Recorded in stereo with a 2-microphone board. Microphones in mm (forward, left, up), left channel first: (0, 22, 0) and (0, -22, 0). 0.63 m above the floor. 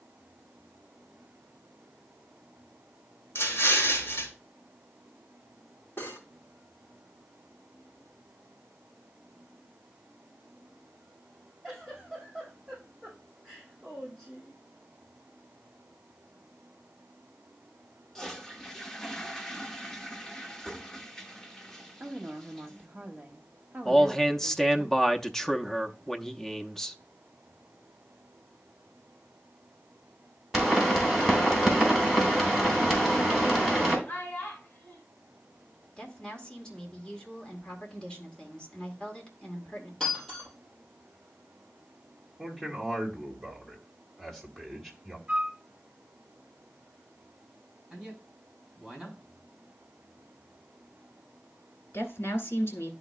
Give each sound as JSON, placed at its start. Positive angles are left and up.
{"t": 3.4, "sound": "an explosion", "side_deg": 60, "distance_m": 1.9}
{"t": 6.0, "sound": "cutlery clinking", "side_deg": 45, "distance_m": 3.0}
{"t": 11.6, "sound": "a giggle", "side_deg": 0, "distance_m": 5.5}
{"t": 18.1, "sound": "a toilet flushing", "side_deg": 10, "distance_m": 1.0}
{"t": 22.0, "sound": "a woman speaking", "side_deg": -25, "distance_m": 1.3}
{"t": 23.9, "sound": "a man speaking", "side_deg": 10, "distance_m": 0.5}
{"t": 30.5, "sound": "a pop", "side_deg": -5, "distance_m": 3.0}
{"t": 34.1, "sound": "a child speaking", "side_deg": 35, "distance_m": 3.5}
{"t": 36.0, "sound": "a woman speaking", "side_deg": 15, "distance_m": 2.0}
{"t": 40.0, "sound": "breaking glass", "side_deg": 5, "distance_m": 5.0}
{"t": 42.4, "sound": "a man speaking", "side_deg": 5, "distance_m": 2.0}
{"t": 45.3, "sound": "a flute", "side_deg": -25, "distance_m": 1.3}
{"t": 47.9, "sound": "a man speaking", "side_deg": -15, "distance_m": 5.0}
{"t": 51.9, "sound": "a woman speaking", "side_deg": 65, "distance_m": 1.9}